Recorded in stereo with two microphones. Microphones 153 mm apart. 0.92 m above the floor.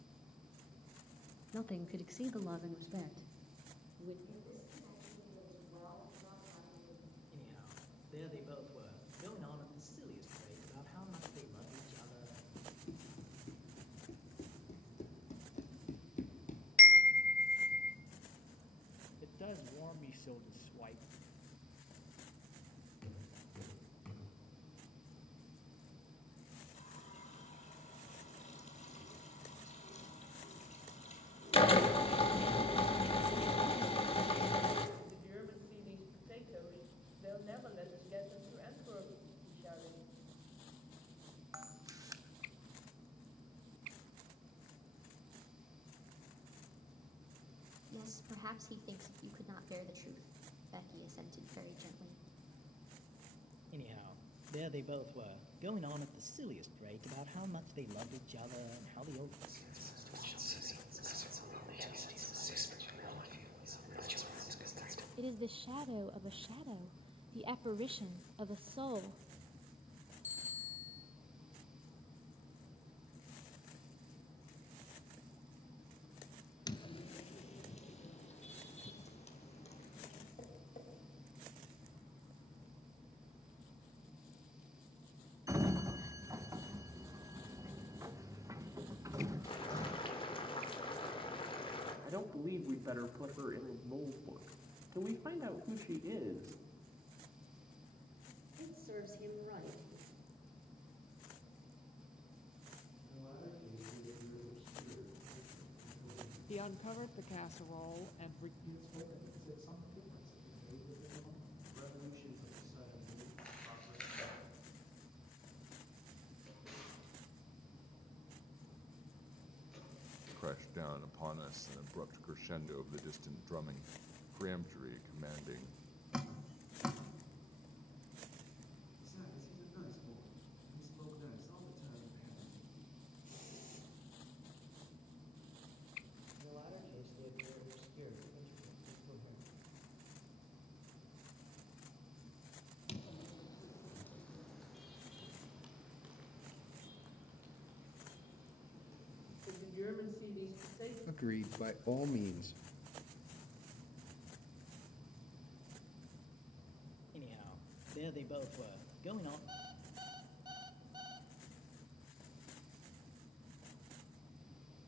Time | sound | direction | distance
1.5 | a woman speaking | 15° left (ahead or behind) | 1.3 m
4.2 | a woman speaking | 25° right (ahead or behind) | 10 m
7.3 | a man speaking | 5° right (ahead or behind) | 3.5 m
12.6 | running footsteps | 40° left (ahead or behind) | 4 m
16.8 | a chime | 70° left (ahead or behind) | 0.6 m
19.2 | a man speaking | 60° left (ahead or behind) | 1.1 m
23.0 | knocking | 5° left (ahead or behind) | 5.5 m
26.7 | a running tap | 50° left (ahead or behind) | 5.5 m
31.5 | a drill | 35° left (ahead or behind) | 1.9 m
35.0 | a woman speaking | 10° right (ahead or behind) | 4 m
41.5 | a camera shutter | 25° right (ahead or behind) | 1.0 m
47.9 | a woman speaking | 25° right (ahead or behind) | 1.7 m
53.7 | a man speaking | 55° right (ahead or behind) | 0.7 m
59.5 | whispering | 80° right | 2 m
65.2 | a woman speaking | 35° right (ahead or behind) | 0.5 m
70.2 | a bicycle bell | 50° right (ahead or behind) | 6 m
76.7 | footsteps | 25° left (ahead or behind) | 1.0 m
80.4 | tapping | 60° left (ahead or behind) | 5 m
85.5 | a sliding door | 20° right (ahead or behind) | 0.7 m
89.5 | boiling | 35° left (ahead or behind) | 3 m
92.0 | a woman speaking | 20° right (ahead or behind) | 1.8 m
98.6 | a woman speaking | 75° right (ahead or behind) | 3.5 m
103.0 | a man speaking | 5° left (ahead or behind) | 10 m
106.5 | a woman speaking | 45° left (ahead or behind) | 0.5 m
108.6 | a man speaking | 30° left (ahead or behind) | 8.5 m
111.7 | a man speaking | 25° right (ahead or behind) | 7.5 m
113.4 | tearing paper | 5° left (ahead or behind) | 7.5 m
116.4 | a drawer | 5° right (ahead or behind) | 9.5 m
120.4 | a man speaking | 20° right (ahead or behind) | 0.6 m
126.1 | dripping | 5° right (ahead or behind) | 1.8 m
129.0 | a man speaking | 20° left (ahead or behind) | 7.5 m
133.2 | a hiss | 55° left (ahead or behind) | 5 m
136.4 | a man speaking | 45° right (ahead or behind) | 5 m
142.9 | footsteps | 45° left (ahead or behind) | 1.3 m
149.5 | a woman speaking | 20° left (ahead or behind) | 3 m
151.1 | a man speaking | 60° left (ahead or behind) | 0.8 m
157.1 | a man speaking | 50° left (ahead or behind) | 1.1 m
159.5 | an alarm clock | 30° right (ahead or behind) | 1.0 m